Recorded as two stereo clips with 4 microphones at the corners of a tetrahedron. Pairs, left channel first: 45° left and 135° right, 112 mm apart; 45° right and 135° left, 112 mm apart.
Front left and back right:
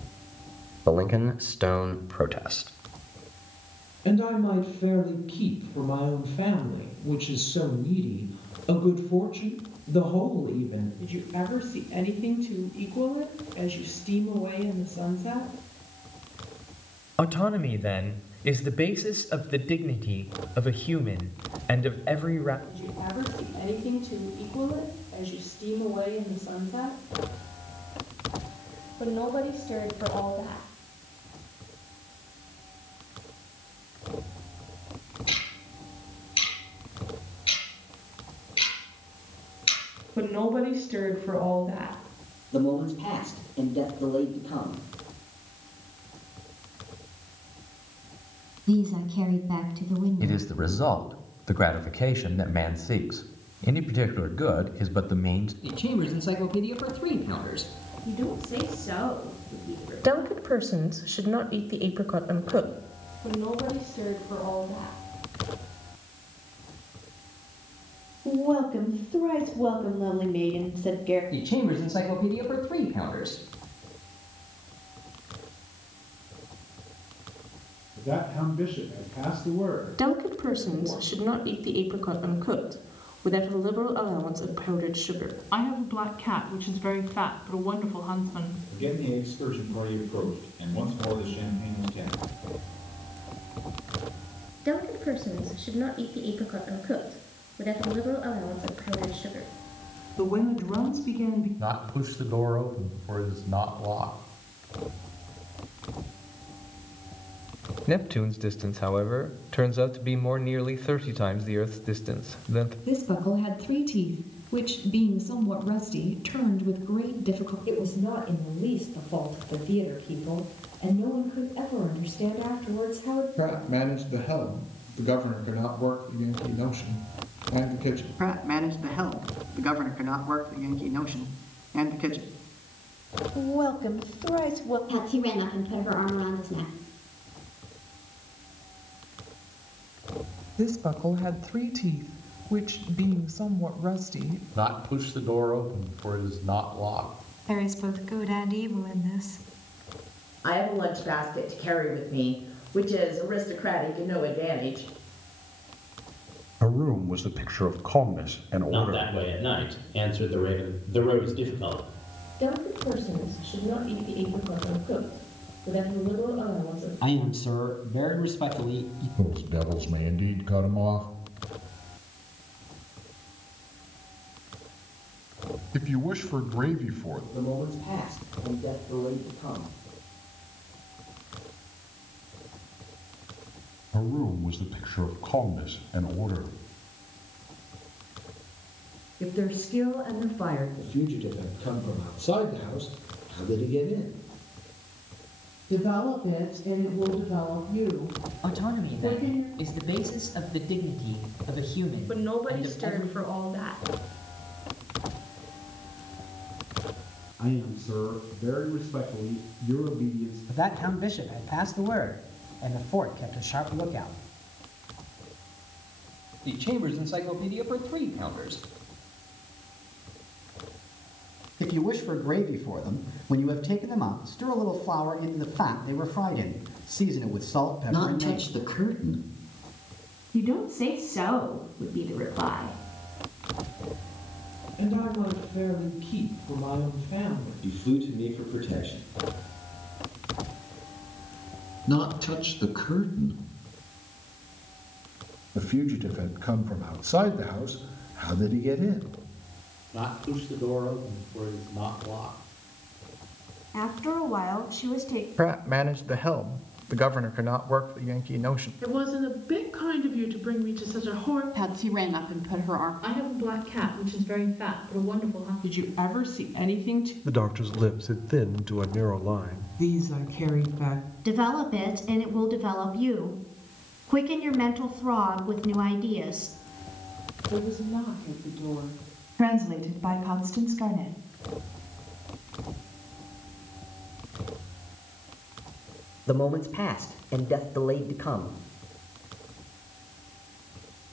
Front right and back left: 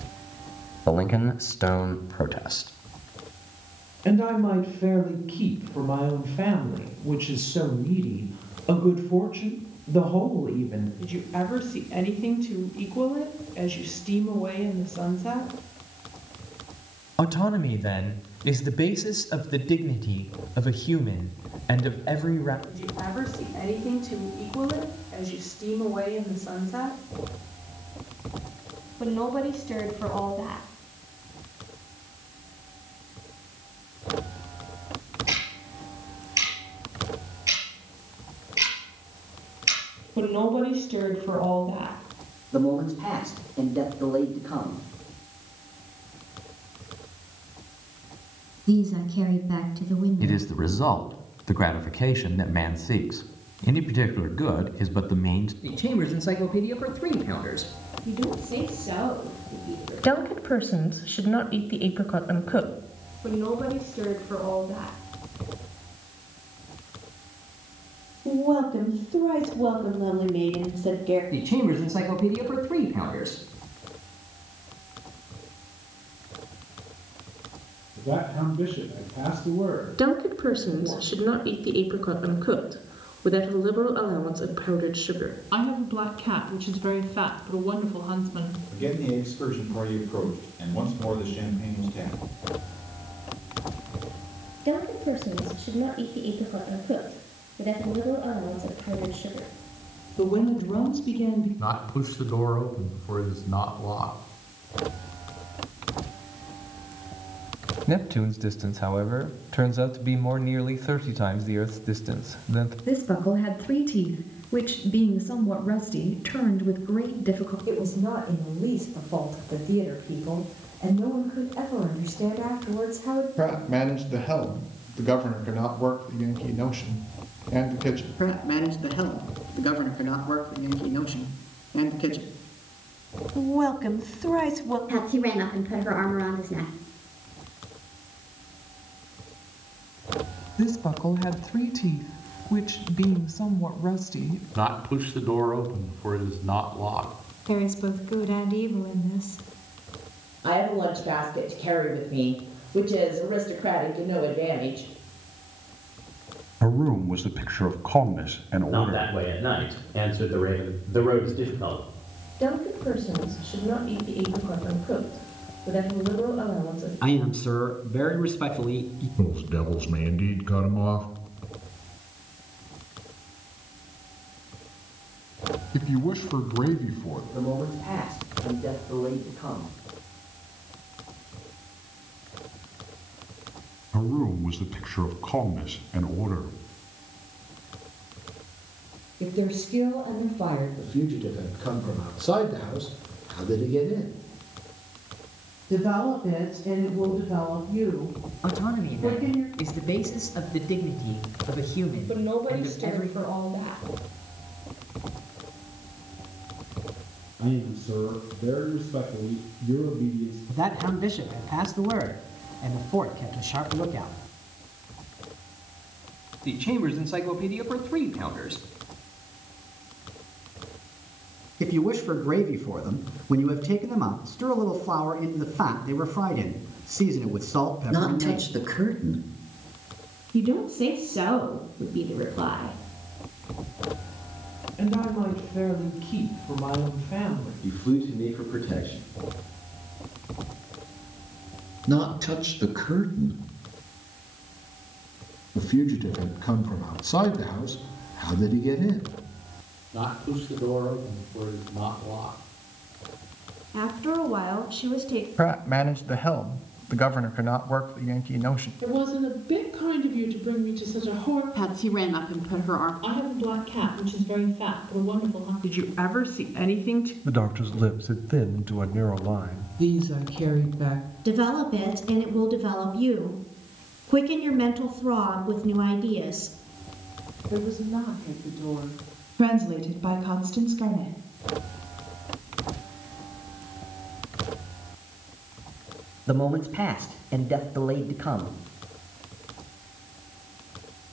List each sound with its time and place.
0.9 s a man speaking: 110° right, 1.0 m; by 2.7 s 25° right, 1.3 m
4.0 s a woman speaking: 70° left, 5.5 m
11.0 s a woman speaking: 40° left, 7 m
17.2 s a man speaking: 25° right, 1.2 m
22.7 s a woman speaking: 45° left, 9.5 m
29.0 s a woman speaking: 45° left, 2 m
35.3 s ticking: 75° left, 6.5 m
40.2 s a woman speaking: 150° left, 6 m
42.5 s a man speaking: 60° left, 9.5 m
48.7 s a woman speaking: straight behind, 2.5 m
50.2 s a man speaking: straight ahead, 1.5 m
55.6 s a man speaking: 15° left, 3 m
58.0 s a woman speaking: 100° left, 5 m
60.0 s a woman speaking: 100° right, 1.7 m
63.2 s a woman speaking: 70° left, 3.5 m
68.2 s a woman speaking: 120° left, 7 m
71.3 s a man speaking: 85° left, 2.5 m
78.0 s a man speaking: 125° left, 6.5 m
80.0 s a woman speaking: 175° left, 2.5 m
85.5 s a woman speaking: 115° left, 3 m
88.7 s a man speaking: 35° left, 7.5 m
94.7 s a woman speaking: 145° left, 4 m
100.2 s a woman speaking: 20° right, 3 m
101.6 s a man speaking: 90° right, 2.5 m
107.9 s a man speaking: 120° left, 1.0 m
112.9 s a woman speaking: 25° left, 4 m
117.7 s a woman speaking: 75° left, 6.5 m
123.4 s a man speaking: 45° left, 5 m
128.2 s a man speaking: 60° right, 2.5 m
133.3 s a woman speaking: 45° left, 1.9 m
134.9 s a woman speaking: 65° left, 5 m
140.6 s a woman speaking: 85° right, 1.5 m
144.6 s a man speaking: 155° right, 2 m
147.5 s a woman speaking: 45° right, 3 m
150.4 s a woman speaking: 105° left, 4.5 m
156.6 s a man speaking: 175° right, 1.3 m
158.7 s a man speaking: 75° left, 8.5 m
162.4 s a woman speaking: 35° left, 7.5 m
167.0 s a man speaking: 30° left, 2.5 m
169.2 s a man speaking: 115° right, 2 m
175.7 s a man speaking: 55° right, 1.8 m
177.3 s a man speaking: 60° left, 8 m
183.9 s a man speaking: 45° left, 2.0 m
189.2 s a woman speaking: 120° left, 5 m
190.8 s a man speaking: 50° left, 7.5 m
195.7 s a woman speaking: 70° left, 6.5 m
198.4 s a man speaking: 10° left, 3 m
202.1 s a woman speaking: 130° left, 4 m
207.4 s a man speaking: 115° left, 3 m
210.5 s a man speaking: 90° left, 2 m
216.4 s a man speaking: 155° right, 2.0 m
221.6 s a man speaking: 85° left, 2.5 m
227.9 s a woman speaking: 75° left, 4 m
230.3 s a woman speaking: 115° left, 2.5 m
234.8 s a woman speaking: 35° left, 6.5 m
237.6 s a man speaking: 30° left, 8 m
241.9 s a woman speaking: 85° left, 3 m
245.6 s a man speaking: 80° right, 1.9 m
249.9 s a man speaking: 135° left, 7.5 m
253.7 s a woman speaking: 100° left, 3 m
255.4 s a man speaking: 85° right, 0.9 m
258.8 s a woman speaking: 150° left, 4.5 m
261.5 s a woman speaking: 90° right, 1.9 m
263.0 s a woman speaking: 150° left, 5.5 m
265.6 s a woman speaking: 25° left, 2.5 m
267.2 s a man speaking: 150° left, 1.1 m
269.8 s a woman speaking: 110° left, 3 m
271.2 s a woman speaking: 145° left, 3.5 m
277.5 s a woman speaking: 85° left, 8.5 m
279.4 s a woman speaking: 160° left, 2.5 m
286.3 s a man speaking: 85° left, 1.2 m